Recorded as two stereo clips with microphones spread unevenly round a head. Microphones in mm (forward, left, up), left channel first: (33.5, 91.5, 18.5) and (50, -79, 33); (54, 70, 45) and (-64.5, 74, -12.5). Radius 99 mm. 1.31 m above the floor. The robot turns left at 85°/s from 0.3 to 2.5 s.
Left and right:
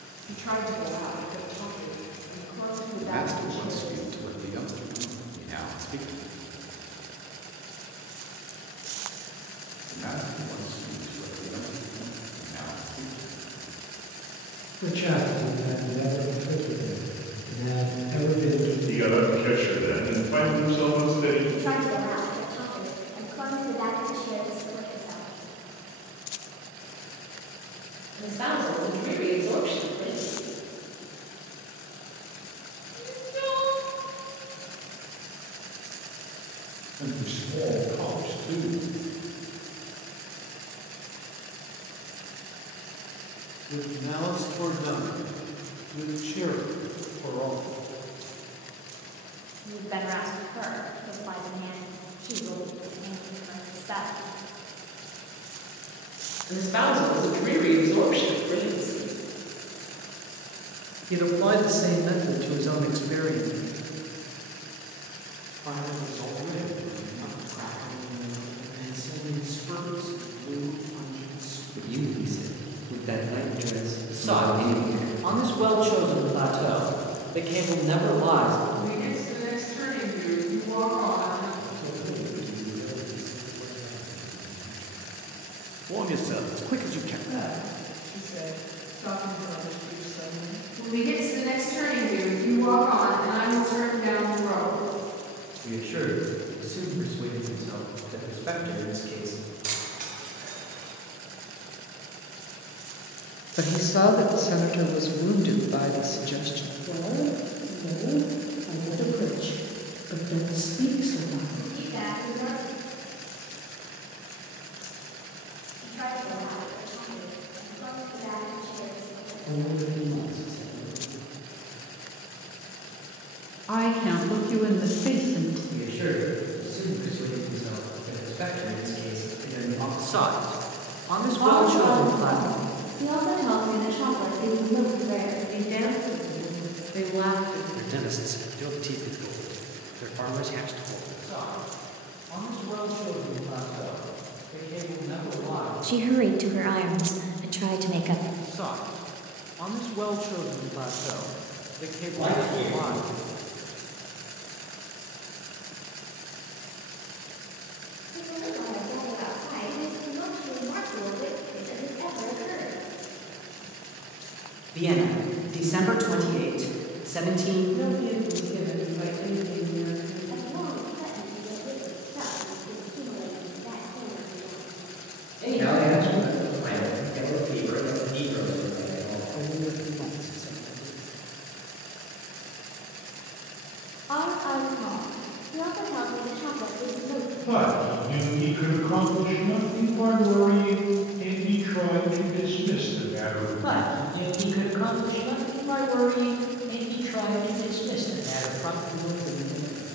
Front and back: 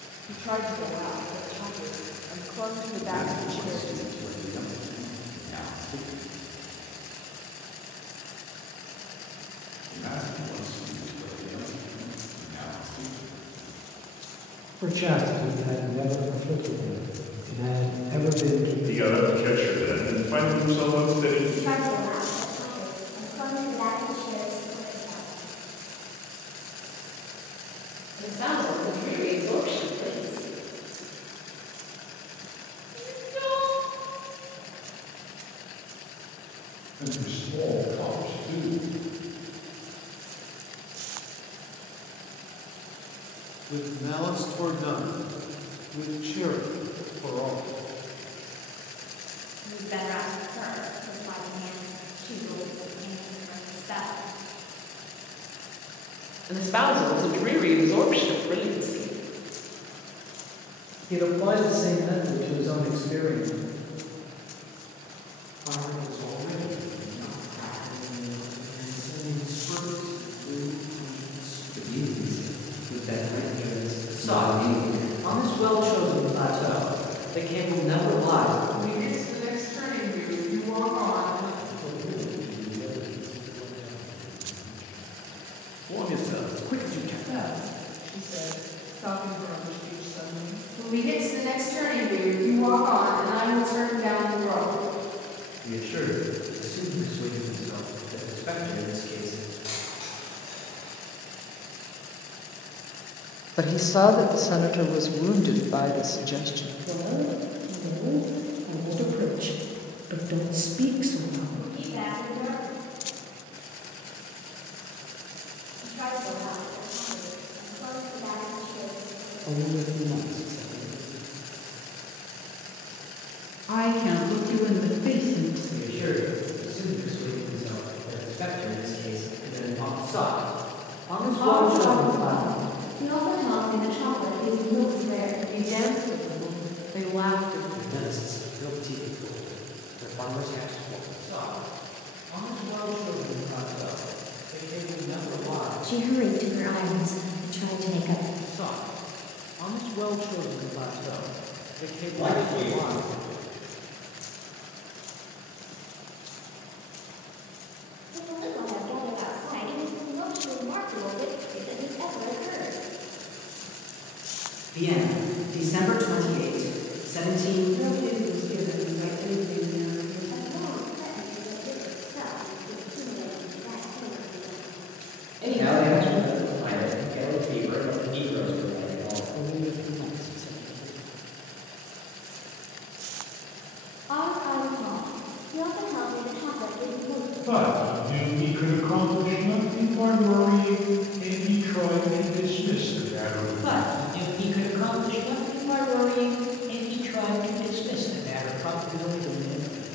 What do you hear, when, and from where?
0.3 s a woman speaking: 90° right, 1.0 m; by 4.0 s 85° left, 1.0 m
3.0 s a man speaking: 85° right, 0.7 m
9.9 s a man speaking: 15° left, 1.6 m
14.8 s a man speaking: 120° left, 1.1 m
18.9 s a man speaking: 75° left, 1.7 m
21.5 s a woman speaking: straight ahead, 2 m
28.2 s a woman speaking: 30° right, 1.3 m
32.9 s crying: 70° left, 1.7 m
37.0 s a man speaking: 30° right, 1.0 m
43.7 s a man speaking: 45° left, 0.9 m
49.6 s a woman speaking: 10° right, 1.1 m
56.5 s a woman speaking: 80° left, 1.1 m
61.1 s a man speaking: 90° right, 0.8 m
65.6 s a man speaking: 15° right, 0.9 m
71.8 s a man speaking: 35° right, 0.8 m
74.1 s a man speaking: 35° right, 1.0 m
78.7 s a woman speaking: 100° left, 1.8 m
81.6 s a man speaking: 80° right, 0.9 m
85.9 s a man speaking: 50° right, 0.6 m
87.3 s a woman speaking: 95° left, 2 m
90.8 s a woman speaking: 115° left, 2.0 m
95.6 s a man speaking: 10° right, 1.6 m
99.6 s keys jangling: 45° right, 0.8 m
103.6 s a woman speaking: 65° left, 0.6 m
106.9 s a woman speaking: 165° left, 0.7 m
111.6 s a woman speaking: 55° right, 1.6 m
115.8 s a woman speaking: 135° left, 2 m
119.5 s a man speaking: 110° left, 0.8 m
123.7 s a woman speaking: 15° left, 0.7 m
125.7 s a man speaking: 45° right, 1.8 m
130.0 s a man speaking: 85° right, 0.7 m
131.4 s a woman speaking: 35° right, 0.9 m
135.5 s a woman speaking: 65° left, 1.2 m
137.8 s a man speaking: 90° right, 0.6 m
141.1 s a man speaking: 175° right, 1.1 m
145.8 s a woman speaking: 45° right, 0.5 m
148.4 s a man speaking: 20° left, 0.5 m
152.1 s a man speaking: 35° right, 1.4 m
158.1 s a woman speaking: 145° left, 0.9 m
164.7 s a man speaking: straight ahead, 1.3 m
167.7 s a woman speaking: 175° left, 1.1 m
170.3 s a woman speaking: 10° right, 2.0 m
175.4 s a man speaking: 140° left, 2 m
179.3 s a man speaking: 25° left, 0.6 m
184.1 s a woman speaking: 25° left, 0.7 m
187.4 s a man speaking: 60° left, 1.5 m
193.6 s a man speaking: 30° left, 1.4 m
198.9 s a man speaking: 105° left, 0.7 m